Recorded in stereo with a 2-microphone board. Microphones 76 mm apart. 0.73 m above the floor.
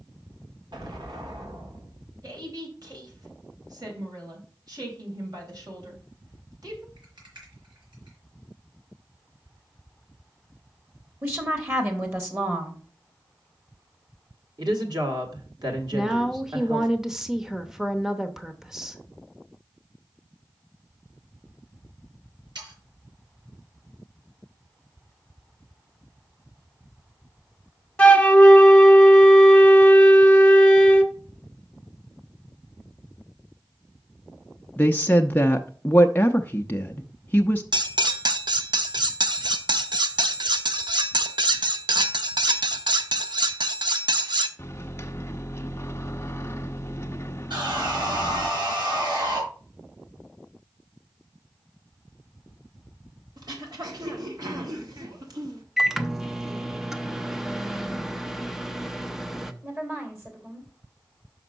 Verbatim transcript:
"Davy Keith," said Marilla, shaking him by the shoulder. "Do We shall not have him with us long." It is a job that engenders Now he wanted to see her for another purpose. They said that whatever he did, he was... "Never mind," said the woman.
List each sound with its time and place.
0.7 s an explosion: 70° right (ahead or behind), 1.8 m
2.2 s a woman speaking: 60° right (ahead or behind), 3 m
7.0 s a rattle: 85° right, 4 m
11.2 s a woman speaking: 35° right (ahead or behind), 1.2 m
14.6 s a woman speaking: 70° right (ahead or behind), 1.7 m
15.9 s a woman speaking: 5° right (ahead or behind), 0.9 m
22.6 s sawing: 70° right (ahead or behind), 5.5 m
28.0 s a flute: 15° left (ahead or behind), 0.7 m
34.8 s a woman speaking: 25° left (ahead or behind), 0.5 m
37.7 s cutlery clinking: 80° right, 0.7 m
44.6 s a microwave: 35° left (ahead or behind), 0.6 m
47.5 s sawing: 85° right, 6 m
53.4 s throat clearing: 60° right (ahead or behind), 1.5 m
55.8 s a microwave: 5° right (ahead or behind), 0.6 m
59.6 s a woman speaking: 30° right (ahead or behind), 3 m